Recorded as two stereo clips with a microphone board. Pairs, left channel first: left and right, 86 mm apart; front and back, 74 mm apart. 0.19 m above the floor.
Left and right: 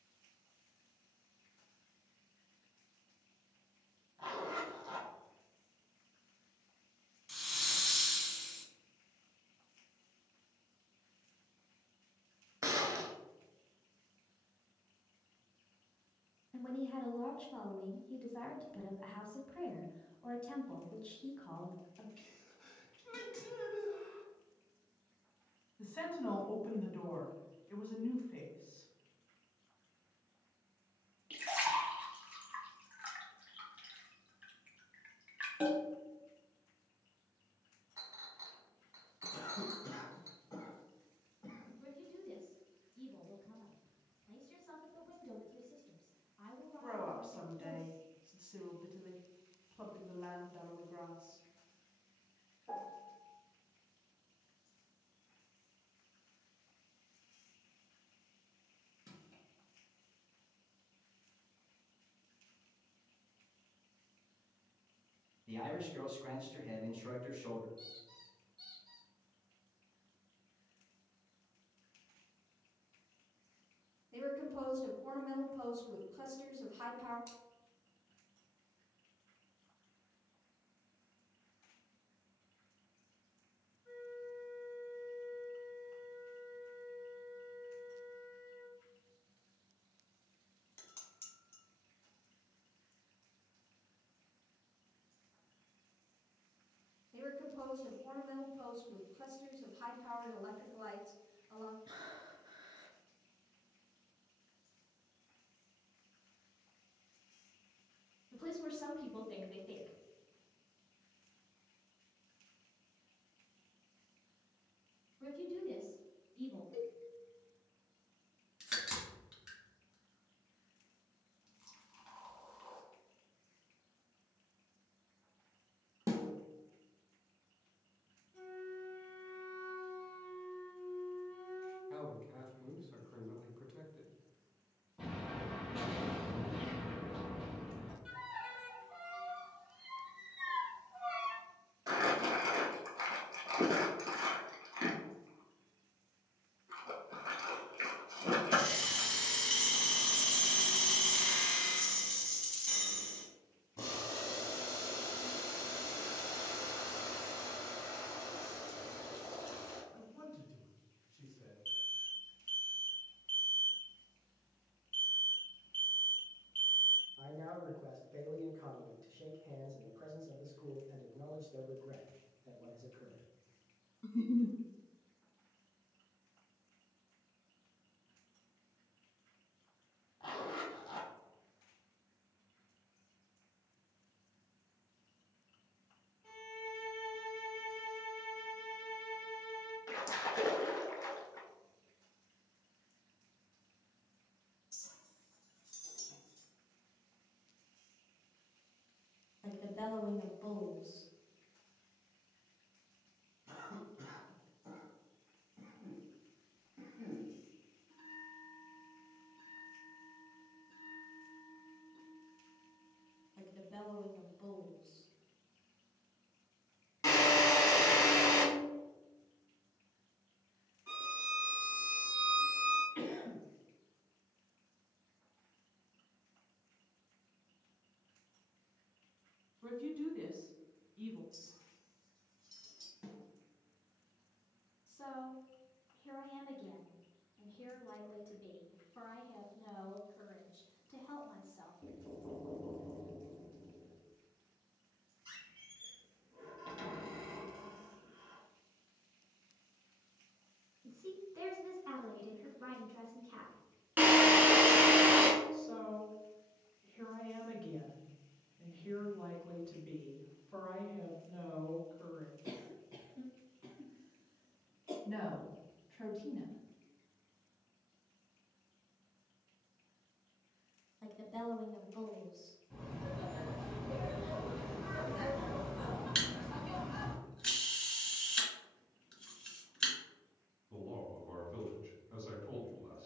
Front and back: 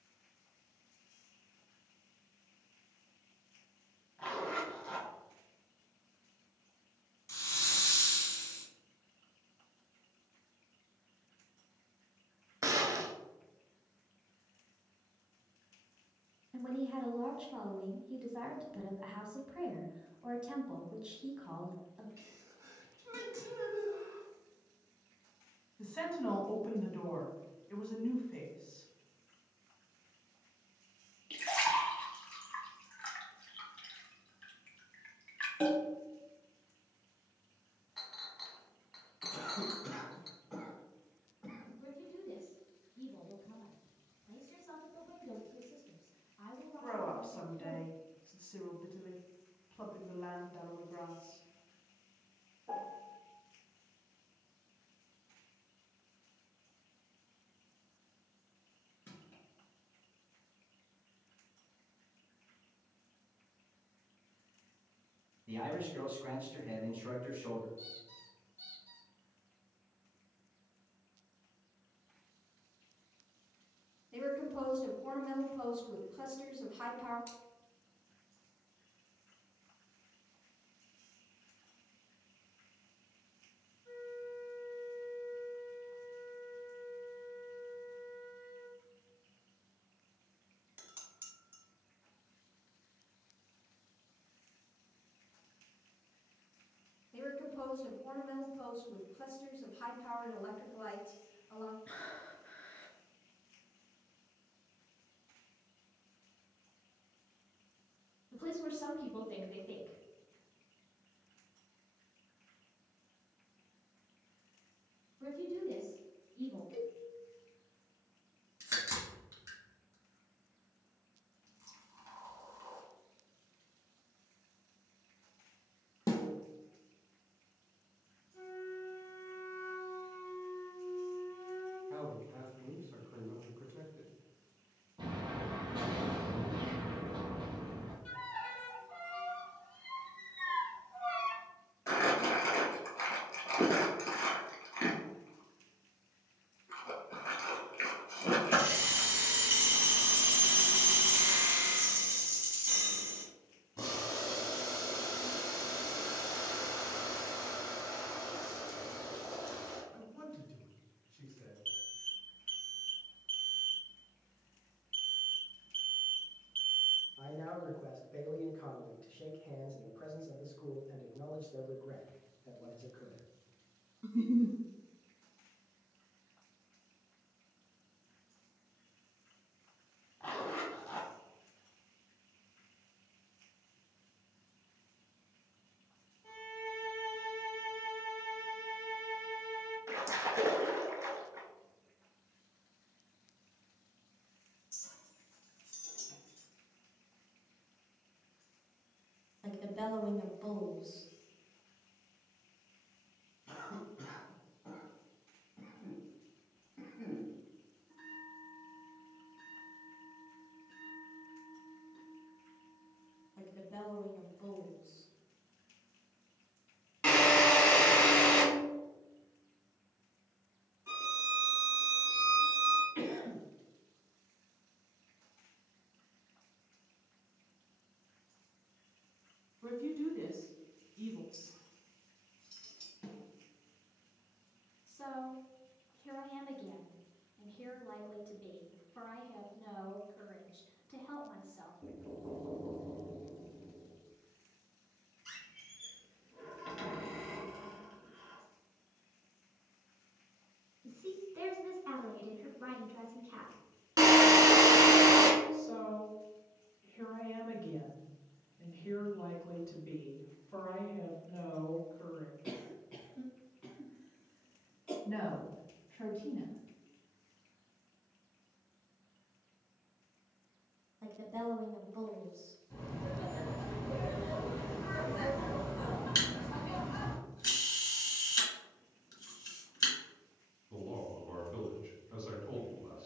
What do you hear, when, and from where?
4.2 s a zipper: 75° right, 1.6 m
7.3 s a hiss: straight ahead, 0.6 m
12.6 s a gunshot: 140° right, 0.6 m
16.5 s a woman speaking: 135° left, 1.0 m
22.2 s a sneeze: 170° left, 1.7 m
25.8 s a woman speaking: 55° left, 1.2 m
31.3 s a splash: 50° right, 1.1 m
38.0 s a clink: 90° right, 0.7 m
39.3 s a cough: 85° left, 1.5 m
41.8 s a woman speaking: 15° left, 1.8 m
46.8 s a woman speaking: 40° right, 1.0 m
52.7 s a piano: 155° right, 1.9 m
59.1 s crushing: 55° right, 1.6 m
65.5 s a man speaking: 150° right, 1.5 m
67.8 s a squeak: 60° right, 2 m
74.1 s a woman speaking: 110° right, 1.6 m
77.3 s scissors: 50° left, 1.9 m
83.8 s a flute: 10° right, 1.4 m
90.8 s dishes clattering: 135° left, 1.2 m
97.1 s a woman speaking: 55° right, 1.7 m
101.8 s breathing: 70° right, 0.7 m
108.3 s a woman speaking: 10° left, 1.6 m
115.2 s a woman speaking: 160° left, 1.7 m
116.7 s a cowbell: 105° left, 0.5 m
118.6 s a crack: 170° right, 1.5 m
126.1 s a snare drum: 40° right, 1.0 m
128.3 s a flute: 25° left, 0.5 m
131.9 s a man speaking: 170° right, 1.2 m
135.0 s an explosion: 175° right, 1.1 m
138.1 s a violin: 35° right, 0.9 m
141.9 s crumpling: 50° right, 1.3 m
148.5 s keys jangling: 165° left, 1.1 m
153.8 s boiling: 40° left, 1.4 m
159.9 s a man speaking: 70° left, 1.9 m
161.7 s an alarm: 55° left, 1.5 m
167.2 s a man speaking: 70° right, 1.9 m
174.0 s a giggle: 135° left, 0.7 m
180.2 s a zipper: 65° left, 1.2 m
186.2 s a violin: 10° left, 1.5 m
189.9 s a splash: 135° left, 0.7 m
194.7 s a clink: 65° left, 1.7 m
199.4 s a woman speaking: 85° left, 1.3 m
203.5 s a cough: 55° right, 1.3 m
207.9 s a bell: 95° right, 1.3 m
213.4 s a woman speaking: 10° left, 1.3 m
217.0 s a drill: 65° left, 1.5 m
220.9 s a violin: 145° right, 1.9 m
222.9 s a cough: 145° left, 1.9 m
229.6 s a woman speaking: 150° right, 1.2 m
231.3 s a clink: 75° right, 0.9 m
233.0 s a snare drum: 35° right, 1.3 m
234.9 s a woman speaking: 45° left, 1.4 m
241.8 s knocking: 175° left, 1.3 m
245.2 s a squeak: 90° right, 1.9 m
250.8 s a woman speaking: 130° right, 1.6 m
254.0 s a drill: 155° right, 1.0 m
255.5 s a woman speaking: 10° left, 1.5 m
262.4 s a cough: 75° right, 1.6 m
265.1 s a woman speaking: straight ahead, 1.3 m
271.0 s a woman speaking: straight behind, 1.3 m
272.7 s laughter: straight ahead, 2.0 m
276.1 s a camera shutter: 10° left, 1.6 m
280.7 s a man speaking: 125° right, 1.8 m